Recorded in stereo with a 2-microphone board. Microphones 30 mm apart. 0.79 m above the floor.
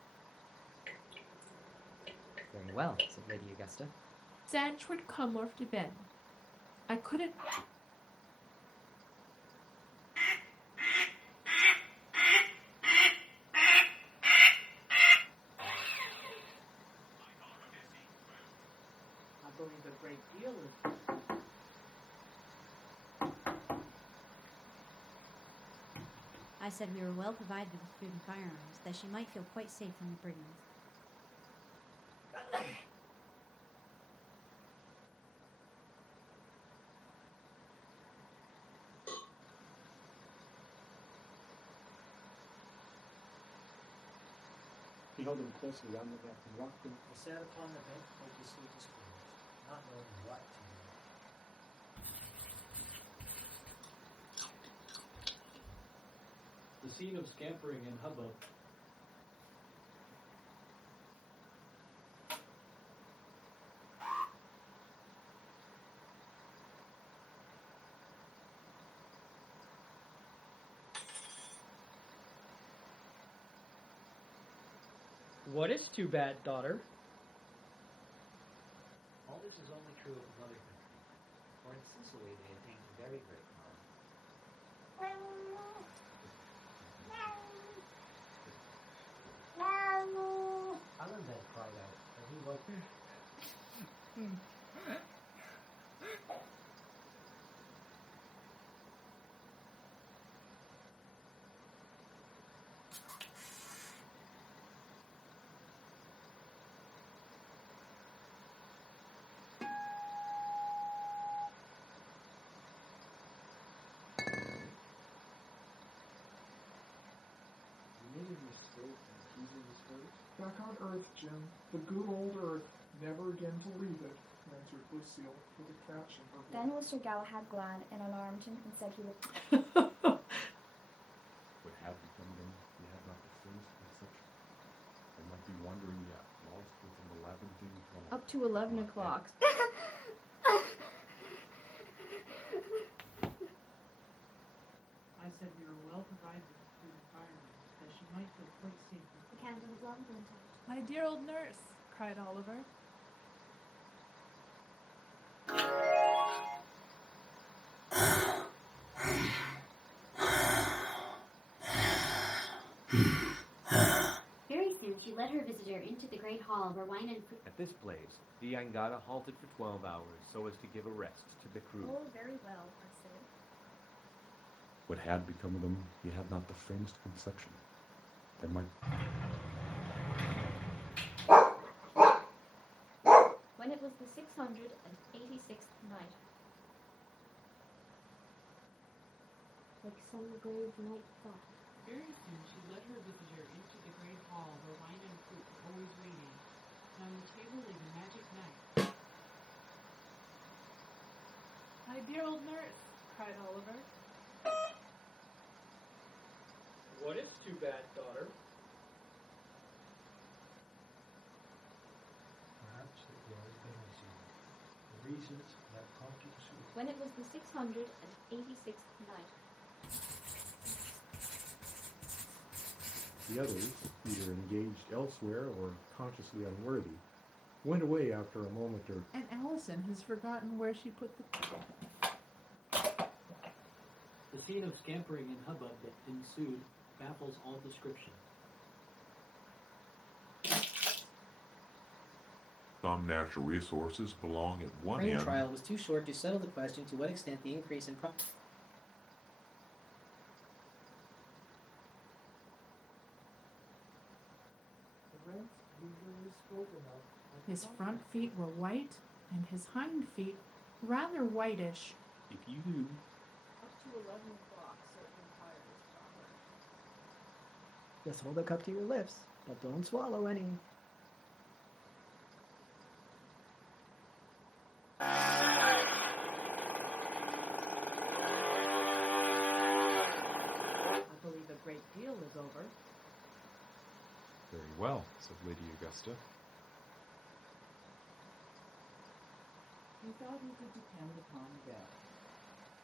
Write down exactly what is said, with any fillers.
Very well, said Lady Augusta. Sanchord Cumworth de Ben. I couldn't... I believe a great deal of... I said we were well provided with food and firearms, that she might feel quite safe from the brigands. He held him closely round the neck and rocked him. He sat upon the bed, hopelessly discouraged, not knowing what to do. The scene of scampering and hubbub. What is too bad, daughter? All this is only true of the mother country, for in Sicily they attained very great power. Alan then cried out, and he was... Back on Earth, Jim. The good old Earth, never again to leave it, answered Lucille, with a catch in her voice. Then was Sir Galahad glad, and alarmed him, and said he would... What had become them? He had not discerned as such. They might be wandering yet, lost within the labyrinthine tunnel. Up to eleven o'clock. I said we were well provided with food and firearms, that she might feel quite safe. The candle was long been touched. My dear old nurse, cried Oliver. Very soon she led her visitor into the great hall where wine and food... At this blaze, the Jangada halted for twelve hours so as to give a rest to the crew. Oh, very well, I said. What had become of them, he had not the faintest conception. There might... When it was the six hundred eighty-sixth night. Like some grave night thought. Very soon she led her visitor into the great hall where wine and fruit were always waiting, and on the table lay the magic knife. My dear old nurse, cried Oliver. What is too bad, daughter? Perhaps it was Benazir. The reasons that prompted suicide. When it was the six hundred eighty-sixth night. The others, either engaged elsewhere or consciously unworthy, went away after a moment or... And Allison has forgotten where she put the... The scene of scampering and hubbub that ensued baffles all description. Some natural resources belong at one end. The trial was too short to settle the question to what extent the increase in profit. His front feet were white, and his hind feet rather whitish. If you do. Up to eleven o'clock, certain fires. Just hold the cup to your lips, but don't swallow any. I believe a great deal is over. Very well, said Lady Augusta. He thought he could depend upon God.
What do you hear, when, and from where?
0.9 s dripping: 50° right (ahead or behind), 1.6 m
2.5 s a man speaking: 25° right (ahead or behind), 0.5 m
4.5 s a woman speaking: 15° left (ahead or behind), 0.7 m
7.4 s a zipper: 50° right (ahead or behind), 2.5 m
10.2 s a scream: 35° left (ahead or behind), 1.1 m
15.6 s sawing: 50° left (ahead or behind), 2 m
17.2 s whispering: 10° right (ahead or behind), 0.9 m
19.4 s a woman speaking: 60° right (ahead or behind), 1.6 m
20.8 s knocking: 60° left (ahead or behind), 0.6 m
26.6 s a woman speaking: 5° right (ahead or behind), 0.5 m
32.3 s a sneeze: centre (ahead or behind), 0.9 m
39.1 s a cowbell: 50° left (ahead or behind), 1.9 m
45.2 s a man speaking: 25° right (ahead or behind), 0.9 m
47.1 s a man speaking: centre (ahead or behind), 1.6 m
52.0 s writing: 45° right (ahead or behind), 2.5 m
53.8 s chewing: 30° left (ahead or behind), 1.1 m
56.8 s a man speaking: 45° right (ahead or behind), 2.5 m
58.4 s a squeak: 55° right (ahead or behind), 2 m
64.0 s an alarm: 30° right (ahead or behind), 2 m
70.9 s cutlery clinking: 10° left (ahead or behind), 1.3 m
75.5 s a woman speaking: 35° left (ahead or behind), 0.6 m
79.3 s a man speaking: 60° right (ahead or behind), 2.0 m
85.0 s a cat meowing: 25° left (ahead or behind), 1.3 m
91.0 s a man speaking: 40° left (ahead or behind), 2.5 m
92.7 s crying: 25° left (ahead or behind), 0.7 m
96.3 s a whoosh: 65° left (ahead or behind), 1.1 m
102.9 s a camera shutter: 5° left (ahead or behind), 1.6 m
109.6 s a guitar: 10° left (ahead or behind), 0.7 m
114.2 s a clink: 10° right (ahead or behind), 0.6 m
118.0 s a man speaking: 40° left (ahead or behind), 1.5 m
120.4 s a woman speaking: 50° right (ahead or behind), 1.3 m
126.5 s a woman speaking: 55° right (ahead or behind), 1.0 m
129.2 s a giggle: 35° left (ahead or behind), 0.8 m
131.6 s a man speaking: 30° left (ahead or behind), 1.0 m
138.1 s a woman speaking: 40° right (ahead or behind), 0.7 m
139.4 s a gasp: 60° left (ahead or behind), 0.6 m
143.0 s a crack: 40° right (ahead or behind), 0.8 m
145.2 s a woman speaking: 45° right (ahead or behind), 1.7 m
149.3 s a woman speaking: 40° right (ahead or behind), 2.5 m
150.7 s a woman speaking: 5° right (ahead or behind), 0.5 m
155.5 s a chime: 30° right (ahead or behind), 2.5 m
157.9 s a gasp: 10° left (ahead or behind), 1.6 m
164.5 s a woman speaking: 65° left (ahead or behind), 1.4 m
167.4 s a man speaking: 45° left (ahead or behind), 0.6 m
171.8 s a woman speaking: 15° left (ahead or behind), 1.0 m
174.9 s a man speaking: 30° left (ahead or behind), 0.6 m
178.8 s a sliding door: 40° left (ahead or behind), 2.5 m
181.3 s a dog barking: 35° right (ahead or behind), 2.0 m
183.6 s a woman speaking: 30° left (ahead or behind), 1.4 m
189.8 s a woman speaking: 35° right (ahead or behind), 0.7 m
191.9 s a woman speaking: 40° right (ahead or behind), 2.5 m
198.8 s a snare drum: 5° right (ahead or behind), 0.7 m
201.9 s a woman speaking: 60° left (ahead or behind), 1.4 m
204.4 s a doorbell: 40° left (ahead or behind), 2.5 m
206.9 s a woman speaking: 55° right (ahead or behind), 2 m
212.6 s a man speaking: 25° left (ahead or behind), 2 m
216.8 s a woman speaking: 25° right (ahead or behind), 1.3 m
219.8 s writing: 15° right (ahead or behind), 1.3 m
223.3 s a man speaking: 50° right (ahead or behind), 0.5 m
229.1 s a woman speaking: 5° right (ahead or behind), 0.6 m
231.3 s crushing: 60° right (ahead or behind), 2 m
234.3 s a man speaking: 70° left (ahead or behind), 1.5 m
240.4 s crumpling: 85° right, 1.1 m
242.8 s a man speaking: centre (ahead or behind), 0.7 m
244.8 s a man speaking: 15° left (ahead or behind), 1.2 m
248.2 s a dropped coin: 60° right (ahead or behind), 1.7 m
255.1 s a woman speaking: 15° right (ahead or behind), 1.8 m
257.5 s a woman speaking: 10° right (ahead or behind), 0.6 m
262.3 s a man speaking: 15° left (ahead or behind), 0.7 m
263.6 s a woman speaking: 30° left (ahead or behind), 1.6 m
268.1 s a man speaking: 30° left (ahead or behind), 0.5 m
275.0 s a drill: 70° left (ahead or behind), 1.7 m
281.1 s a woman speaking: 30° right (ahead or behind), 0.5 m
284.5 s a man speaking: 30° left (ahead or behind), 0.5 m
290.0 s a woman speaking: 65° right (ahead or behind), 0.9 m